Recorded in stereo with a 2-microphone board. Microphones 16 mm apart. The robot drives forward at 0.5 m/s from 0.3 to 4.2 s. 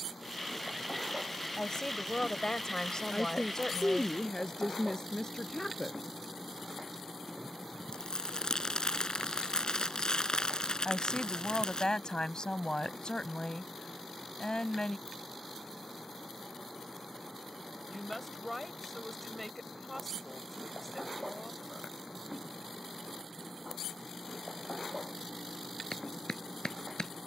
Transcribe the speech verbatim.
I see the world at that time somewhat, I think certainly. He has dismissed Mister Tappet. I see the world at that time somewhat, certainly, and many... You must write so as to make it possible to accept your offer.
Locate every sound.
1.6 s a woman speaking: 45° left (ahead or behind); by 4.1 s 50° left (ahead or behind)
3.1 s a woman speaking: 45° left (ahead or behind)
7.9 s crumpling: 55° left (ahead or behind)
10.8 s a woman speaking: 60° left (ahead or behind)
15.1 s a ringtone: 30° left (ahead or behind)
17.9 s a woman speaking: 5° left (ahead or behind)
25.9 s a clap: 60° left (ahead or behind)